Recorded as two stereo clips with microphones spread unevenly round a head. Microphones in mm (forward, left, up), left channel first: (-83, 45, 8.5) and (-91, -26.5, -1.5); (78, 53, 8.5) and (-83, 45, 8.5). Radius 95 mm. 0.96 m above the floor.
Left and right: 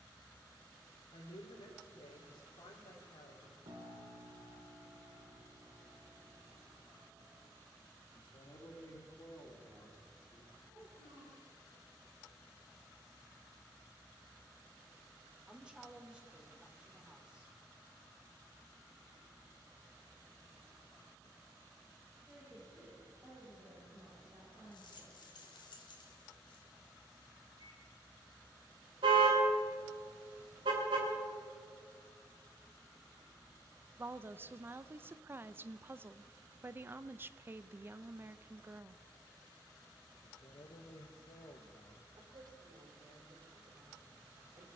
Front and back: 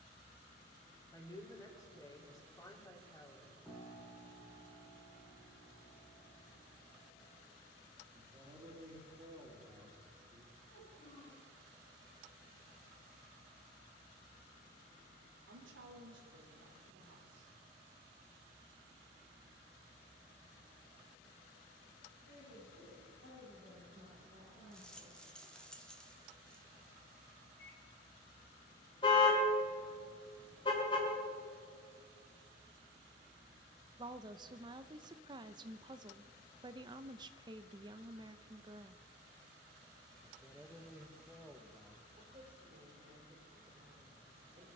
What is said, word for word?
I knew the next day was Twilight Valley. Whenever they get twelve thousand I'm challenged to get back to the house. Very good. That would be better than what you got planned for. Baldos was mildly surprised and puzzled by the homage paid the young American girl. Whenever they have twelve thousand. Of course the young Americans were around, and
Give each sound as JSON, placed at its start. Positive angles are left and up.
{"t": 1.1, "sound": "a woman speaking", "azimuth_deg": 70, "distance_m": 3.5}
{"t": 3.6, "sound": "a piano", "azimuth_deg": -80, "distance_m": 3.0}
{"t": 8.1, "sound": "a man speaking", "azimuth_deg": 120, "distance_m": 3.0}
{"t": 10.7, "sound": "a child speaking", "azimuth_deg": -45, "distance_m": 6.0}
{"t": 15.5, "sound": "a woman speaking", "azimuth_deg": -175, "distance_m": 2.5}
{"t": 22.2, "sound": "a woman speaking", "azimuth_deg": -35, "distance_m": 6.5}
{"t": 24.7, "sound": "a rattle", "azimuth_deg": 90, "distance_m": 2.0}
{"t": 27.6, "sound": "a microwave", "azimuth_deg": 15, "distance_m": 3.5}
{"t": 29.0, "sound": "a car horn", "azimuth_deg": -65, "distance_m": 2.5}
{"t": 34.0, "sound": "a woman speaking", "azimuth_deg": -120, "distance_m": 0.6}
{"t": 40.2, "sound": "a man speaking", "azimuth_deg": 95, "distance_m": 1.2}
{"t": 42.2, "sound": "a woman speaking", "azimuth_deg": -115, "distance_m": 4.0}